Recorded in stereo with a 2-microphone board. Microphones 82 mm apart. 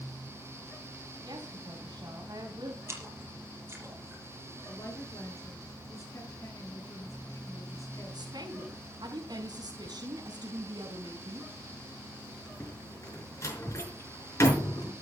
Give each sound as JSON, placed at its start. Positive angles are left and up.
{"t": 1.2, "sound": "a woman speaking", "side_deg": -50, "distance_m": 3.5}
{"t": 2.9, "sound": "a splash", "side_deg": -30, "distance_m": 5.5}
{"t": 4.7, "sound": "a woman speaking", "side_deg": 40, "distance_m": 8.0}
{"t": 8.1, "sound": "a woman speaking", "side_deg": -55, "distance_m": 4.5}
{"t": 12.6, "sound": "a door slam", "side_deg": 40, "distance_m": 5.0}